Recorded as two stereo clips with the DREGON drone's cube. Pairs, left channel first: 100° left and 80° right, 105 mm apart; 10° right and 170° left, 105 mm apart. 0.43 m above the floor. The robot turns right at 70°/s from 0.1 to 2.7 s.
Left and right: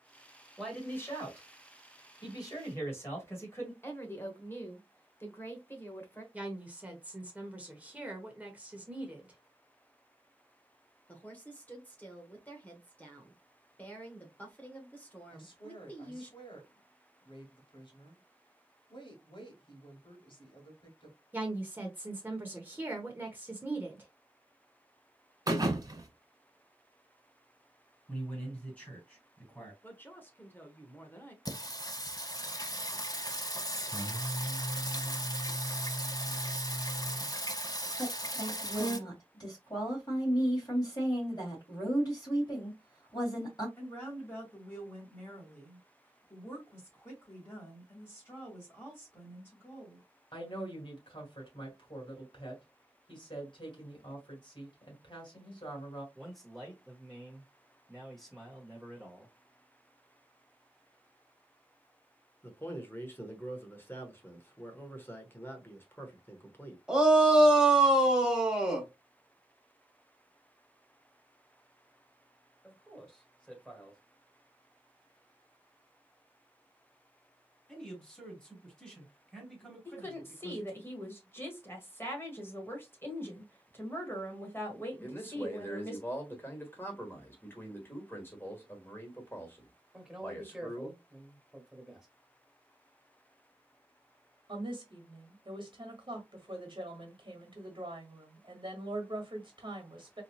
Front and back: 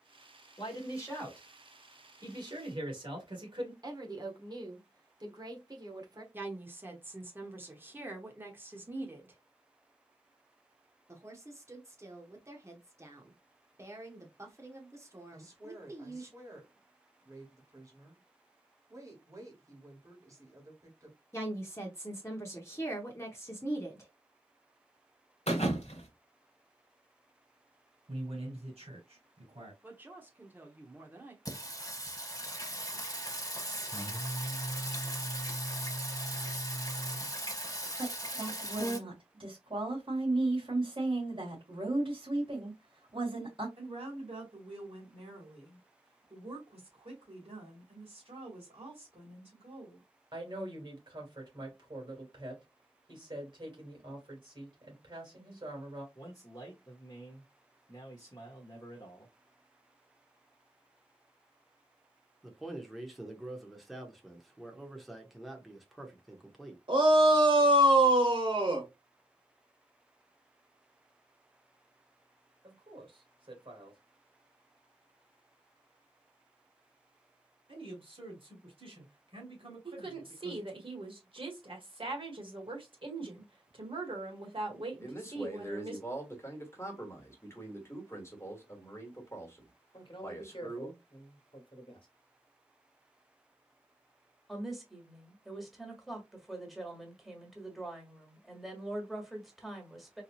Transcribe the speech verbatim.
Why didn't he shout? He'd be sure to hear himself, because he couldn't... Ever the oak knew, the grey figure would first... Yanyu said, since numbers are here, what next is needed? The horses stood still with their heads down, bearing the buffeting of the storm. I swear it, I swear, raved the prisoner. Wait, wait, he whimpered as the other picked up... Yanyu said, since numbers are here, what next is needed? When he went into the church, the choir... But Joss can tell you more than I can. But that would not disqualify me from saying that road sweeping was an up... And round about the wheel went merrily. The work was quickly done, and the straw was all spun into gold. I know you need comfort, my poor little pet, he said, taking the offered seat and passing his arm around. Once light of mane, now he smiled never at all. The point is reached in the growth of establishments where oversight cannot be as perfect and complete. Oh! Of course, said Files. Any absurd superstition can become a... He couldn't see that he was just as savage as the worst Injun, to murder him without waiting to see... In this way, there is evolved a kind of compromise between the two principles of marine propulsion. One can always be careful and hope for the best. On this evening, it was ten o'clock before the gentlemen came into the drawing room, and then Lord Rufford's time was spent...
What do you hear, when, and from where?
0.6 s a man speaking: 10° left, 1.9 m; by 3.7 s 160° left, 1.9 m
3.8 s a woman speaking: 155° left, 1.1 m
6.3 s a woman speaking: 140° right, 1.2 m
11.1 s a woman speaking: 155° left, 0.9 m
15.3 s a woman speaking: 120° left, 1.5 m
21.3 s a woman speaking: 35° right, 0.8 m
25.5 s a thud: 25° right, 1.0 m
28.1 s a man speaking: 175° left, 3 m
29.8 s a woman speaking: 130° left, 0.9 m
31.4 s singing: 45° left, 0.6 m
38.0 s a woman speaking: 145° left, 2.5 m
43.8 s a woman speaking: 165° left, 2.5 m
50.3 s a woman speaking: 135° left, 2.5 m
56.1 s a man speaking: 10° left, 1.0 m
62.4 s a man speaking: 85° left, 0.9 m
66.9 s a shout: 160° right, 1.4 m
72.6 s a man speaking: straight behind, 2 m
77.7 s a man speaking: straight behind, 2.5 m
79.8 s a woman speaking: 165° left, 1.5 m
85.0 s a man speaking: 40° left, 1.4 m
89.9 s a man speaking: 5° left, 1.5 m
94.5 s a woman speaking: 100° right, 1.5 m